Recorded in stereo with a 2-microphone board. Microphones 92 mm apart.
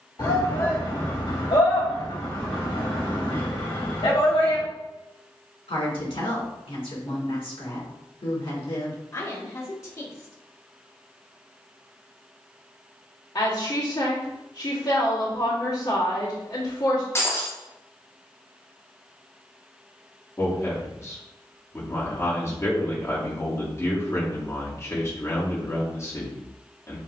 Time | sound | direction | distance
0.2 | a shout | 50° left (ahead or behind) | 2.5 m
5.7 | a woman speaking | 85° left | 2 m
9.1 | a woman speaking | 35° left (ahead or behind) | 1.7 m
13.3 | a woman speaking | 55° left (ahead or behind) | 1.4 m
17.1 | breaking glass | 30° left (ahead or behind) | 0.8 m
20.4 | a man speaking | 30° left (ahead or behind) | 1.7 m